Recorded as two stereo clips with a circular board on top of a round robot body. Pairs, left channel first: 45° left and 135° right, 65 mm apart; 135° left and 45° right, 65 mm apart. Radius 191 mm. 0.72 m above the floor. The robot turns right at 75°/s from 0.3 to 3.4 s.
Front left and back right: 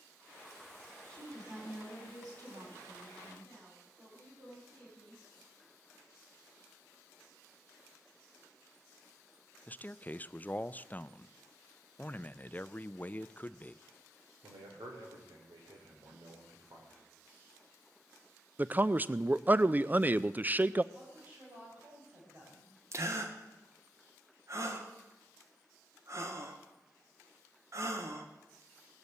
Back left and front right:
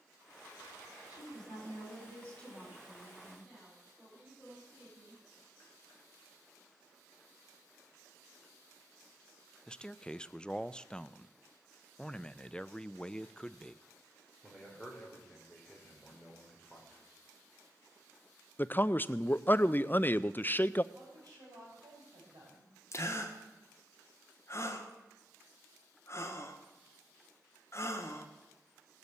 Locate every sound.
1.1 s a woman speaking: 105° left, 7 m; by 3.5 s 80° right, 7 m
3.4 s a woman speaking: 120° right, 7 m
9.7 s a man speaking: 70° left, 0.6 m
14.4 s a man speaking: 135° right, 3.5 m
18.6 s a man speaking: straight behind, 0.6 m
20.9 s a woman speaking: 75° right, 6 m
22.9 s a gasp: 175° right, 1.6 m